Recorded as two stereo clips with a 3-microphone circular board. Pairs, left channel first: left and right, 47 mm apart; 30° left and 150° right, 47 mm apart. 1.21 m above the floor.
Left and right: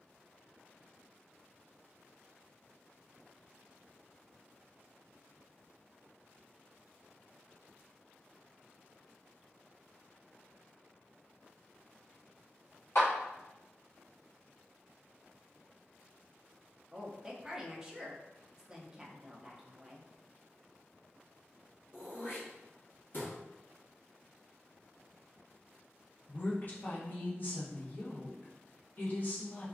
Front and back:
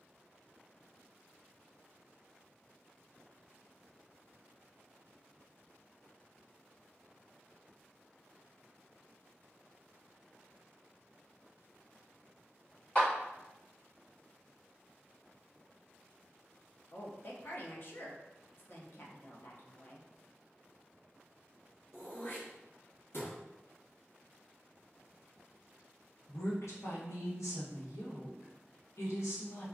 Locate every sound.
12.9 s a clap: 95° left, 1.8 m
16.9 s a woman speaking: 10° right, 0.6 m
21.9 s throat clearing: 55° left, 0.9 m
26.3 s a woman speaking: 40° left, 0.9 m